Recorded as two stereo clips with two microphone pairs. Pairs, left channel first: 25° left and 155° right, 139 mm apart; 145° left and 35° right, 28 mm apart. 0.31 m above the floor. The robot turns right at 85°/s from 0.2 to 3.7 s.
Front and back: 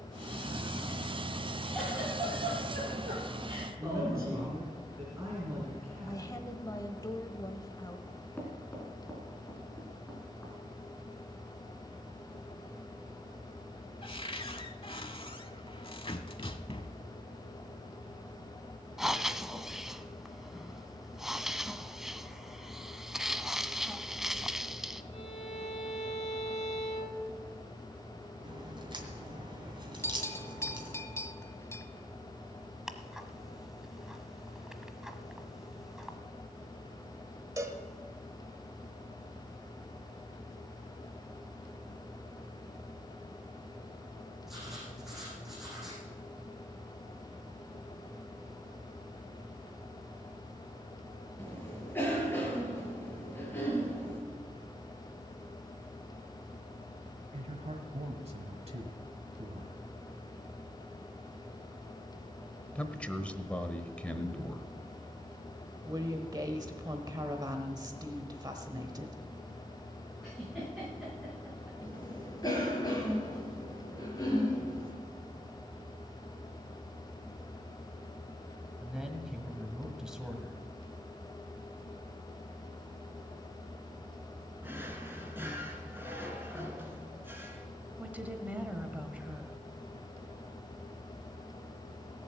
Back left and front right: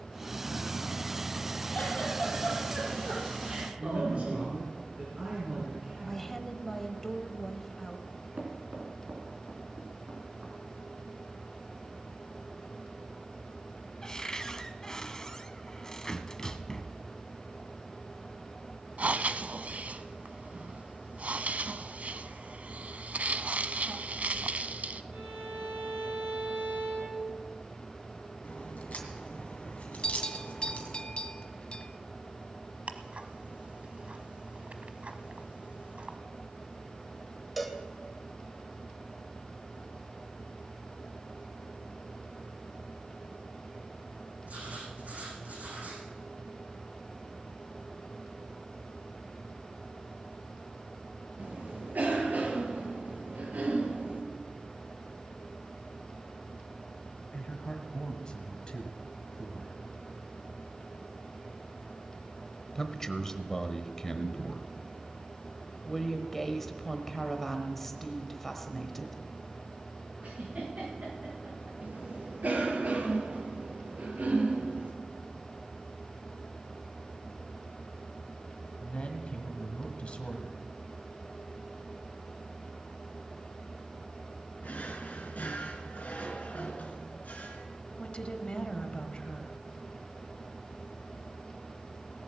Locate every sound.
1.8 s a giggle: 115° left, 5.5 m; by 4.6 s 80° right, 5.5 m
3.8 s a man speaking: 85° right, 3.5 m
6.1 s a woman speaking: 70° left, 1.1 m
8.1 s knocking: 45° right, 3 m
14.0 s a cupboard door: 75° left, 0.7 m
19.0 s breathing: 65° right, 0.6 m
25.1 s a violin: 20° right, 7.5 m
28.4 s a crack: 160° left, 2.5 m
30.0 s a bell: 95° left, 1.0 m
32.9 s ticking: 65° right, 1.1 m
37.6 s a cowbell: 130° right, 1.3 m
44.5 s writing: 65° right, 6 m
51.4 s a cough: 45° right, 5.5 m
57.3 s a man speaking: 170° right, 1.4 m
62.8 s a man speaking: 100° left, 1.0 m
65.8 s a woman speaking: 145° right, 1.1 m
70.2 s a giggle: 65° right, 7 m
71.8 s a cough: 35° right, 5 m
78.8 s a man speaking: 125° left, 1.9 m
84.6 s a drawer: 135° left, 2 m
88.0 s a woman speaking: 135° left, 1.4 m